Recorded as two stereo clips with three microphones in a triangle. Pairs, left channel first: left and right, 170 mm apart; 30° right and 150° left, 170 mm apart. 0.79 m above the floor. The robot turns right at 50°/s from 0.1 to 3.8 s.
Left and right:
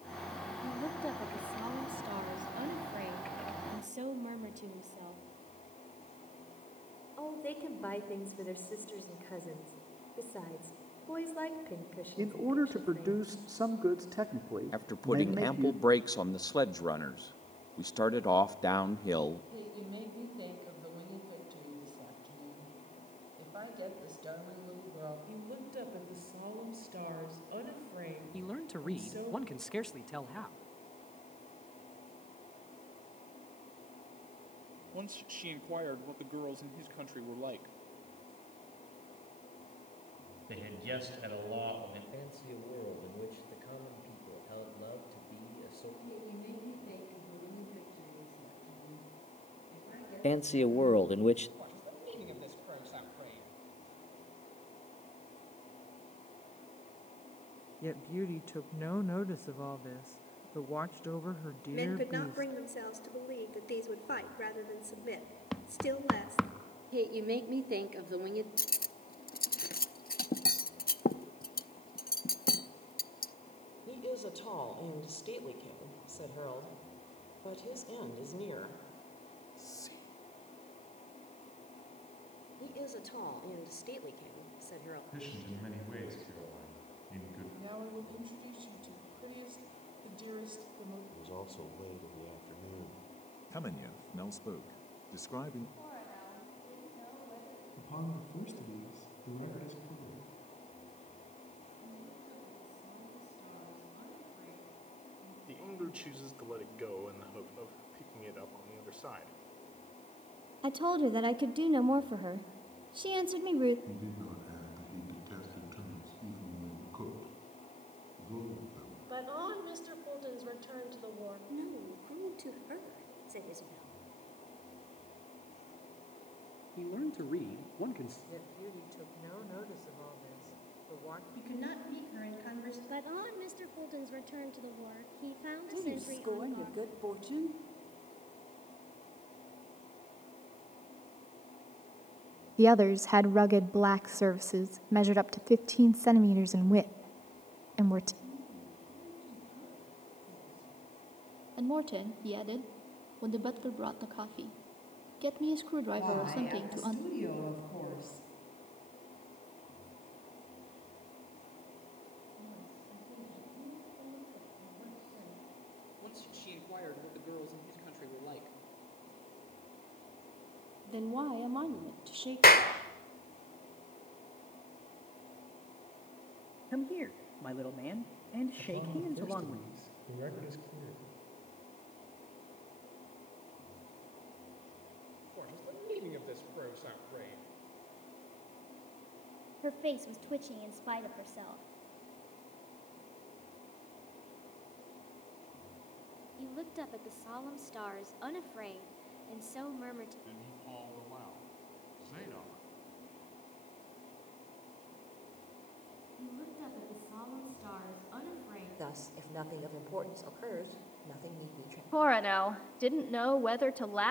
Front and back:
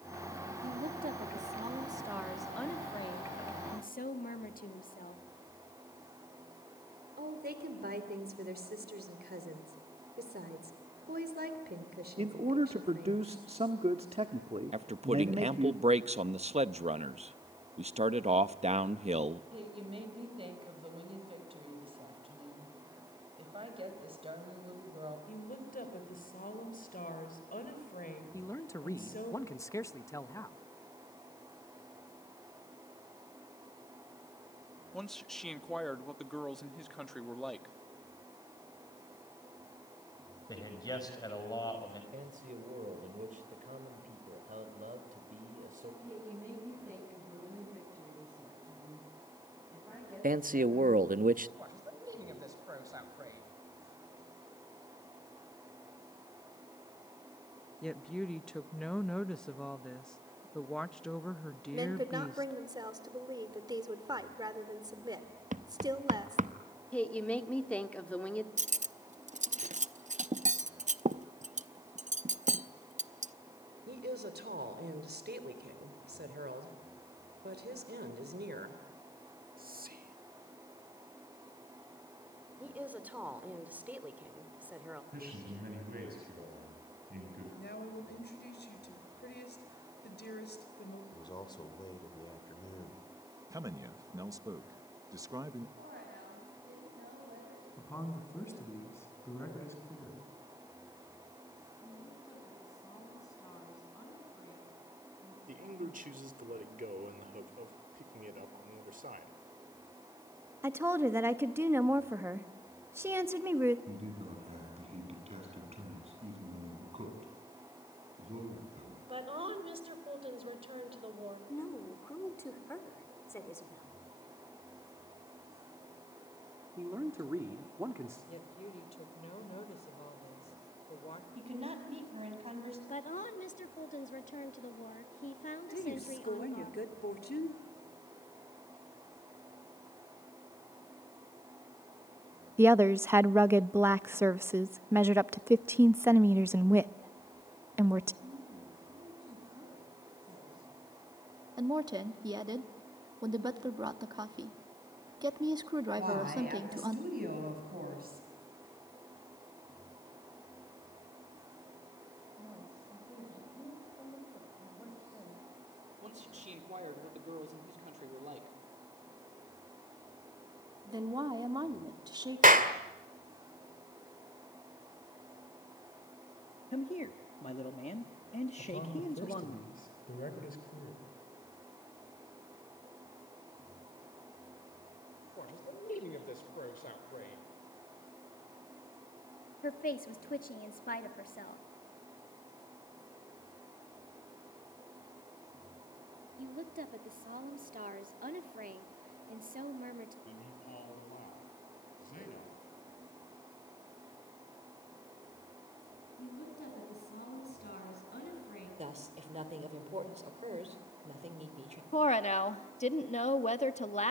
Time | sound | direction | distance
0.6 | a woman speaking | 150° left | 1.8 m
7.2 | a woman speaking | 170° left | 3 m
12.2 | a man speaking | 160° right | 1.3 m
14.7 | a man speaking | 140° left | 0.7 m
19.5 | a woman speaking | 155° right | 5.5 m
25.3 | a woman speaking | 65° right | 4 m
28.3 | a man speaking | 10° left | 0.9 m
34.9 | a man speaking | 120° right | 1.0 m
40.5 | a man speaking | 100° right | 5.5 m
42.1 | a man speaking | 110° left | 3 m
46.0 | a woman speaking | 75° left | 7 m
50.2 | a man speaking | 130° left | 0.8 m
51.6 | a man speaking | 140° right | 4 m
57.8 | a woman speaking | 45° left | 0.5 m
61.7 | a woman speaking | 85° left | 2.5 m
65.5 | knocking | 175° left | 0.9 m
66.9 | a woman speaking | 115° right | 1.7 m
68.6 | cutlery clinking | 110° left | 0.6 m
73.9 | a woman speaking | 145° left | 3.5 m
79.6 | whispering | 155° left | 1.7 m
82.6 | a woman speaking | 70° left | 2.5 m
85.1 | a man speaking | 175° left | 7 m
87.6 | a woman speaking | 30° right | 4.5 m
91.1 | a man speaking | 35° left | 2.5 m
93.5 | a man speaking | 125° left | 0.9 m
95.8 | a woman speaking | 160° left | 6.5 m
97.8 | a man speaking | 45° left | 6 m
101.8 | a woman speaking | 100° right | 8 m
105.5 | a man speaking | 175° right | 2 m
110.6 | a woman speaking | 140° right | 1.4 m
113.9 | a man speaking | 160° right | 8 m
119.1 | a woman speaking | 155° right | 4 m
121.5 | a woman speaking | 105° right | 2.5 m
126.8 | a man speaking | 75° left | 1.5 m
128.3 | a woman speaking | 20° left | 2.5 m
131.3 | a woman speaking | 95° left | 6.5 m
132.9 | a woman speaking | 65° right | 1.3 m
135.7 | a woman speaking | 30° right | 2.5 m
142.6 | a woman speaking | 145° right | 0.5 m
148.2 | a woman speaking | 150° right | 7 m
151.6 | a woman speaking | 145° right | 1.3 m
156.0 | a woman speaking | 120° left | 7 m
162.4 | a woman speaking | 105° right | 6 m
166.0 | a man speaking | 105° left | 2.5 m
170.8 | a woman speaking | 145° right | 1.8 m
172.4 | a clap | 115° left | 1.8 m
176.7 | a man speaking | 10° left | 1.3 m
178.6 | a man speaking | 65° right | 4 m
185.4 | a man speaking | 65° right | 2.5 m
189.6 | a woman speaking | 45° right | 1.9 m
196.4 | a woman speaking | straight behind | 1.6 m
200.2 | a man speaking | 5° left | 5 m
206.2 | a woman speaking | 10° right | 8 m
208.8 | a woman speaking | 165° right | 3.5 m
211.9 | a woman speaking | 10° left | 1.3 m